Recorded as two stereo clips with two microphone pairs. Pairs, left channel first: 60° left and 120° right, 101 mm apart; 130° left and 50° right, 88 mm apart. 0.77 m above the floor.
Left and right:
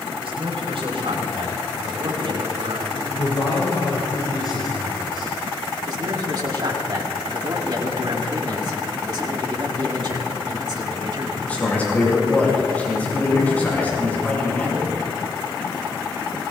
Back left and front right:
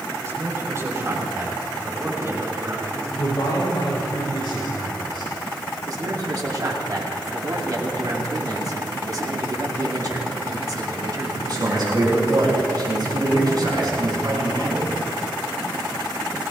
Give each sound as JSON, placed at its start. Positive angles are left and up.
{"t": 0.2, "sound": "a man speaking", "azimuth_deg": -105, "distance_m": 5.0}
{"t": 3.2, "sound": "a man speaking", "azimuth_deg": 105, "distance_m": 6.0}
{"t": 5.9, "sound": "a man speaking", "azimuth_deg": -85, "distance_m": 2.5}
{"t": 11.5, "sound": "a man speaking", "azimuth_deg": -15, "distance_m": 6.5}